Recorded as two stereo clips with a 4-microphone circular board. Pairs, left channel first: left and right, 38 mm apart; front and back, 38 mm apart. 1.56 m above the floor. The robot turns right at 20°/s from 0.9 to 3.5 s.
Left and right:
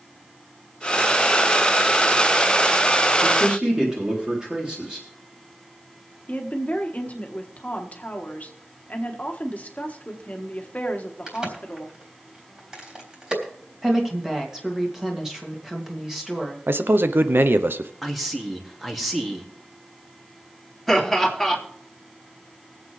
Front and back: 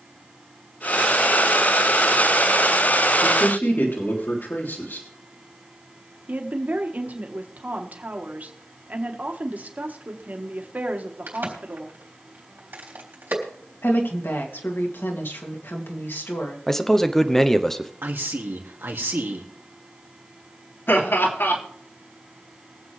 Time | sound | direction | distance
3.2 | a man speaking | 30° right | 3.5 m
6.3 | a woman speaking | 135° left | 1.7 m
11.3 | a crack | 160° right | 4 m
13.8 | a woman speaking | 10° right | 2.5 m
16.7 | a man speaking | 80° right | 0.9 m
18.0 | a man speaking | straight behind | 2.5 m
20.9 | laughter | straight ahead | 3 m